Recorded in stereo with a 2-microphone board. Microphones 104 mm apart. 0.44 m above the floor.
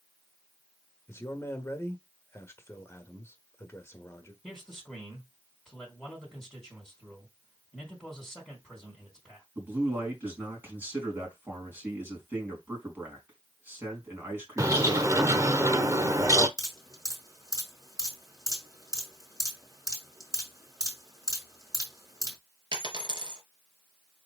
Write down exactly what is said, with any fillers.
"Is your man ready?" asked Phil Adams, addressing Roger. "Here's the screen to let one of the constituents through and interpose a second prism in its path." The blue light does not consider that pharmacy is a thing of bric-a-brac, scent and ice cream.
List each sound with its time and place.
1.1 s a man speaking: 25° left (ahead or behind), 1.4 m
4.4 s a man speaking: 5° left (ahead or behind), 4 m
9.6 s a man speaking: 20° right (ahead or behind), 4 m
14.6 s a bird: 30° right (ahead or behind), 1.0 m
16.6 s dripping: 30° right (ahead or behind), 4.5 m
22.7 s a dropped coin: 40° right (ahead or behind), 2.5 m